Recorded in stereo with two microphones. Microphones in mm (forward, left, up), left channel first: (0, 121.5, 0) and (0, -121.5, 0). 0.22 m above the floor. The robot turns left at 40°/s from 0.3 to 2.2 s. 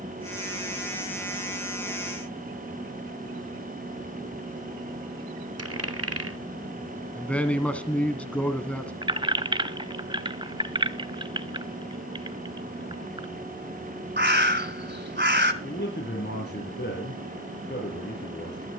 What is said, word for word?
And then he must needs go to that He looked at him while she was dead. Got it easy.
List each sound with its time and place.
5.6 s a dropped coin: 75° right (ahead or behind), 1.0 m
7.2 s a man speaking: 5° left (ahead or behind), 1.7 m
9.0 s keys jangling: 20° right (ahead or behind), 0.6 m
14.2 s a bird: 45° right (ahead or behind), 1.2 m
15.6 s a man speaking: 40° left (ahead or behind), 3.5 m